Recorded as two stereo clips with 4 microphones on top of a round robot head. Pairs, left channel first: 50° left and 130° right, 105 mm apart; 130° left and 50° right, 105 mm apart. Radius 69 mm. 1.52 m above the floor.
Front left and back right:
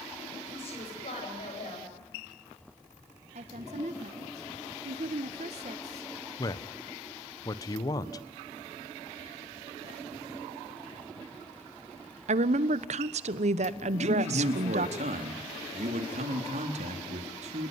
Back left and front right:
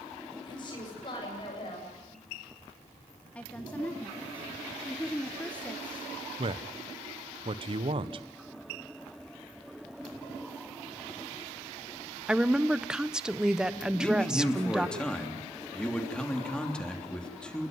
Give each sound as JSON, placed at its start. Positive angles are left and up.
{"t": 0.5, "sound": "a woman speaking", "azimuth_deg": 80, "distance_m": 8.5}
{"t": 3.4, "sound": "a woman speaking", "azimuth_deg": -150, "distance_m": 0.9}
{"t": 6.4, "sound": "a man speaking", "azimuth_deg": -10, "distance_m": 1.1}
{"t": 12.3, "sound": "a woman speaking", "azimuth_deg": -135, "distance_m": 1.1}
{"t": 14.0, "sound": "a man speaking", "azimuth_deg": -150, "distance_m": 3.0}